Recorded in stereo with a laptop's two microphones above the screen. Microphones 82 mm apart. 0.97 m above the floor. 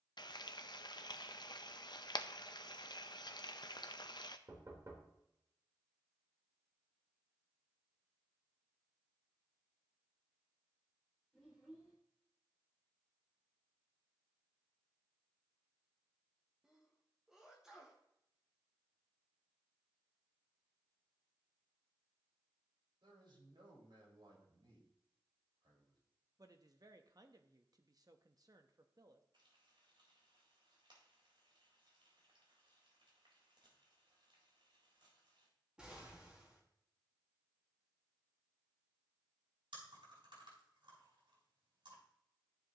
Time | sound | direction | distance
0.2 | frying | 60° left (ahead or behind) | 0.6 m
4.5 | knocking | 40° right (ahead or behind) | 3.5 m
11.3 | a child speaking | 5° left (ahead or behind) | 2.5 m
16.6 | a sneeze | 5° right (ahead or behind) | 1.2 m
23.0 | a man speaking | 80° right | 4.5 m
26.4 | a woman speaking | 50° right (ahead or behind) | 0.9 m
29.3 | frying | 80° right | 4 m
35.8 | an explosion | 10° right (ahead or behind) | 1.7 m
39.7 | chewing | 80° right | 5 m